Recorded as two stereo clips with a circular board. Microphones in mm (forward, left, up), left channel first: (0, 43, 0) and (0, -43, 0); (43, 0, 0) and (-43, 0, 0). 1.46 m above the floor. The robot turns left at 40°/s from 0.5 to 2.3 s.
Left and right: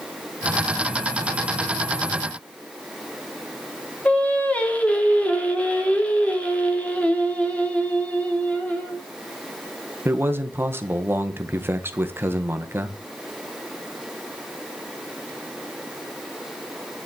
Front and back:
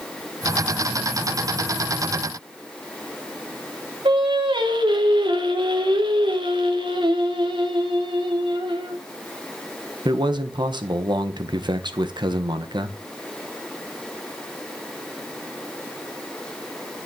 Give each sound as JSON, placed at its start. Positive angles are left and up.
{"t": 4.0, "sound": "singing", "azimuth_deg": 165, "distance_m": 3.0}
{"t": 10.1, "sound": "a man speaking", "azimuth_deg": -150, "distance_m": 1.3}